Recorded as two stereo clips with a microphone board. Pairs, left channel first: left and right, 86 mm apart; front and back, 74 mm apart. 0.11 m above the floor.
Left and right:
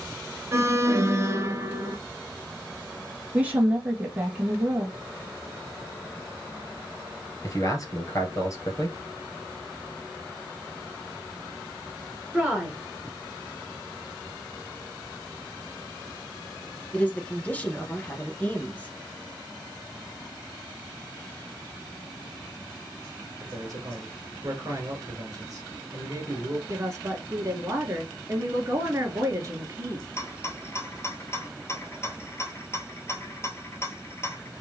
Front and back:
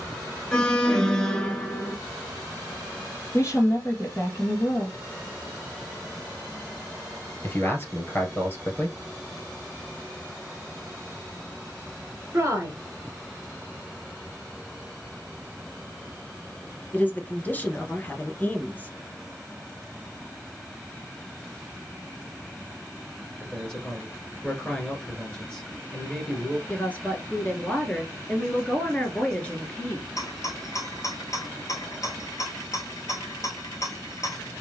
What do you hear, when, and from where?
0.5 s an alarm: 70° right, 0.8 m
3.3 s a woman speaking: 25° right, 1.7 m
7.4 s a man speaking: 50° left, 1.9 m
12.3 s a woman speaking: straight behind, 1.6 m
16.9 s a man speaking: 40° left, 1.2 m
23.4 s a man speaking: 75° right, 2.0 m
26.7 s a woman speaking: 60° right, 1.5 m
30.2 s a rattle: 35° left, 1.0 m